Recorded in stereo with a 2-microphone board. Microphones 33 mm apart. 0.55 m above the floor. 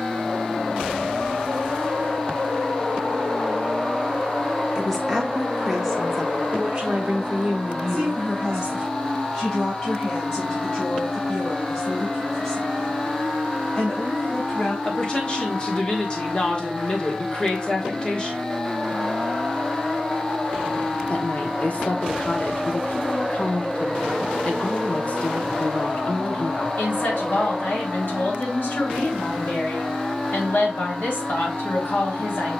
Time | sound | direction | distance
4.8 | a woman speaking | 5° left (ahead or behind) | 1.1 m
6.5 | a woman speaking | 25° right (ahead or behind) | 1.6 m
7.9 | a woman speaking | 15° left (ahead or behind) | 3 m
14.8 | a woman speaking | 25° left (ahead or behind) | 1.1 m
21.1 | a woman speaking | 40° left (ahead or behind) | 0.9 m
26.8 | a woman speaking | 65° left (ahead or behind) | 2 m